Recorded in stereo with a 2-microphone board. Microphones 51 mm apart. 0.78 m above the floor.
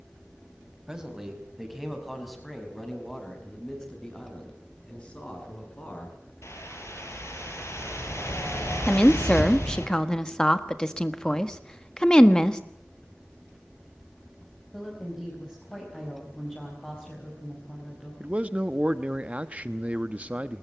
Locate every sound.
0.9 s a man speaking: 15° right (ahead or behind), 4.5 m; by 6.3 s 25° left (ahead or behind), 7.5 m
6.4 s a whoosh: 55° left (ahead or behind), 4 m
8.9 s a woman speaking: 15° left (ahead or behind), 1.4 m
14.7 s a woman speaking: 15° left (ahead or behind), 5 m
18.2 s a man speaking: 25° right (ahead or behind), 0.8 m